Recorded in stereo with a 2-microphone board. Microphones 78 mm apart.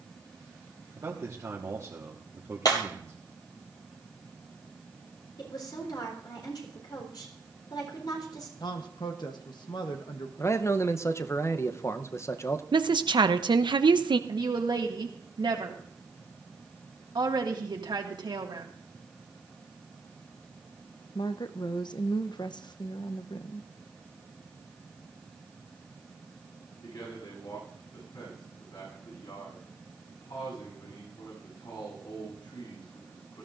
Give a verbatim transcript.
About this time also, the coach ends. It was so dark when I entered the coach that I could not just... Tom's protest was smothered under... But I have known them in such a variety of forms with such alt... Missus Chatterton, have you seen... And you a lady? Never. Already he had tied the tail round. Margaret rose and moved restlessly around the room. Together they walked the fence to the back of the yard, pausing beneath one of the tall old trees which was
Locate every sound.
0.9 s a man speaking: 40° right (ahead or behind), 1.3 m
2.6 s breaking glass: 55° left (ahead or behind), 2 m
5.4 s a woman speaking: 60° left (ahead or behind), 3.5 m
8.6 s a man speaking: 65° left (ahead or behind), 0.9 m
10.4 s a man speaking: 35° left (ahead or behind), 0.7 m
12.7 s a woman speaking: 75° right (ahead or behind), 0.7 m
14.3 s a woman speaking: 70° right (ahead or behind), 1.9 m
21.1 s a woman speaking: 65° left (ahead or behind), 0.7 m
26.8 s a man speaking: 70° left (ahead or behind), 9 m